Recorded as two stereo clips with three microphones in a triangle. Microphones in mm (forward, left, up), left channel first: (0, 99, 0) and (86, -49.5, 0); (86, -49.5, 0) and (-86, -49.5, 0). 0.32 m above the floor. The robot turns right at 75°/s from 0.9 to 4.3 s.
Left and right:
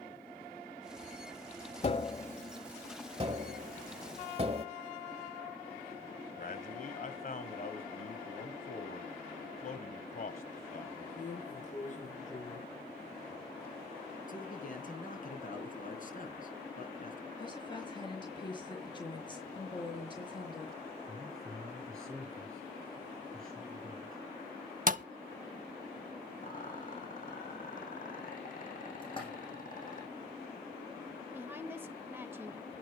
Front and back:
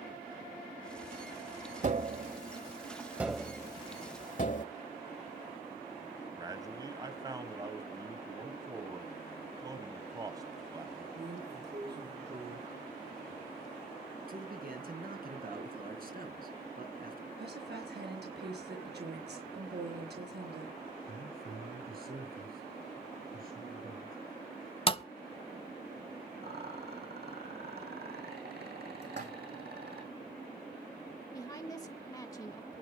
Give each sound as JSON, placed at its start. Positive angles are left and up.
{"t": 1.8, "sound": "tapping", "azimuth_deg": 155, "distance_m": 1.1}
{"t": 6.4, "sound": "a man speaking", "azimuth_deg": 120, "distance_m": 1.7}
{"t": 11.2, "sound": "a drawer", "azimuth_deg": 165, "distance_m": 7.0}
{"t": 14.3, "sound": "a man speaking", "azimuth_deg": 155, "distance_m": 4.0}
{"t": 17.4, "sound": "a woman speaking", "azimuth_deg": 180, "distance_m": 5.0}
{"t": 21.1, "sound": "a man speaking", "azimuth_deg": -155, "distance_m": 7.5}
{"t": 24.9, "sound": "a thud", "azimuth_deg": -50, "distance_m": 0.5}
{"t": 26.4, "sound": "a rattle", "azimuth_deg": 160, "distance_m": 5.5}
{"t": 29.0, "sound": "a splash", "azimuth_deg": 180, "distance_m": 7.0}
{"t": 31.3, "sound": "a woman speaking", "azimuth_deg": -10, "distance_m": 0.9}